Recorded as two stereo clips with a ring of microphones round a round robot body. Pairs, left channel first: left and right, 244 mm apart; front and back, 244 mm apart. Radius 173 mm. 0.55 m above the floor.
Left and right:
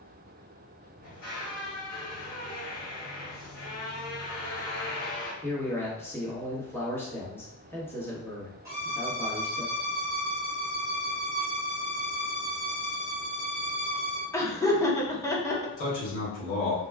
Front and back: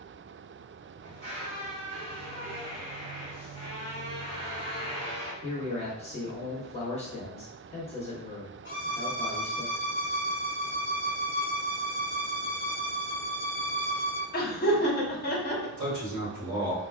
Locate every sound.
1.0 s a squeak: 125° left, 1.9 m
5.4 s a man speaking: 20° left, 1.1 m
8.7 s a violin: 15° right, 1.4 m
14.3 s laughter: 20° left, 0.8 m
15.8 s a man speaking: 105° left, 1.8 m